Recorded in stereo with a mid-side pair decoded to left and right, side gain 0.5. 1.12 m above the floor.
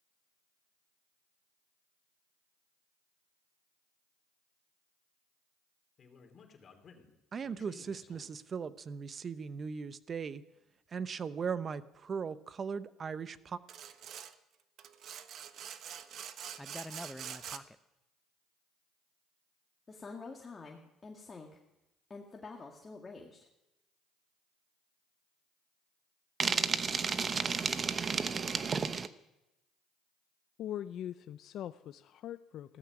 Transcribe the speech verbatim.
I am to assist Missus Phillips in receiving New Year's Day, and shall wear my pearl-colored Irish pop. I've got another in my pocket. The sun rose high and sank, and the battle still raged. Poor Youth himself was heartbroken.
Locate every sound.
6.0 s a man speaking: 45° left, 3 m
7.3 s a woman speaking: 40° right, 0.8 m
13.7 s sawing: 60° right, 1.0 m
16.6 s a man speaking: 5° left, 0.7 m
19.9 s a woman speaking: 25° left, 2 m
26.4 s frying: 35° right, 0.9 m
30.6 s a woman speaking: 65° left, 0.5 m